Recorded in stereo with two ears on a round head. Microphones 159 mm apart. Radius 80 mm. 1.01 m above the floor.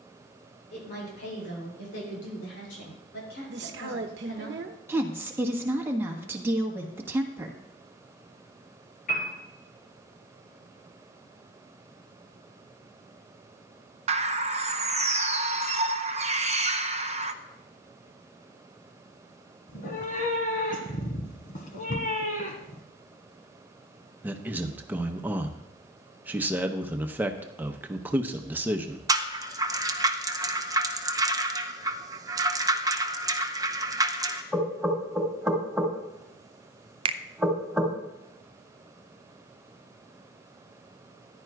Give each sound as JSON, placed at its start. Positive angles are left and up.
{"t": 0.7, "sound": "a woman speaking", "side_deg": 55, "distance_m": 2.5}
{"t": 3.5, "sound": "a woman speaking", "side_deg": -70, "distance_m": 0.9}
{"t": 4.9, "sound": "a woman speaking", "side_deg": -15, "distance_m": 1.4}
{"t": 9.1, "sound": "a piano", "side_deg": 50, "distance_m": 5.5}
{"t": 14.1, "sound": "a bird", "side_deg": -35, "distance_m": 0.5}
{"t": 19.7, "sound": "a cat meowing", "side_deg": 50, "distance_m": 1.4}
{"t": 24.2, "sound": "a man speaking", "side_deg": -10, "distance_m": 0.8}
{"t": 29.1, "sound": "a rattle", "side_deg": -20, "distance_m": 0.6}
{"t": 34.5, "sound": "knocking", "side_deg": 0, "distance_m": 2.0}
{"t": 37.0, "sound": "a finger snap", "side_deg": -30, "distance_m": 0.5}